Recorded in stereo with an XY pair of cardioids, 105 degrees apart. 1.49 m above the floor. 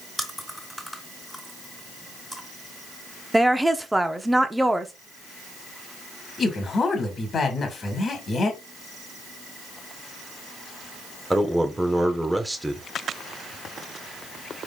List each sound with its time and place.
0.2 s chewing: 5° right, 2.5 m
3.3 s a woman speaking: 5° right, 0.8 m
6.4 s a man speaking: 40° left, 1.7 m
11.3 s a man speaking: 10° right, 1.1 m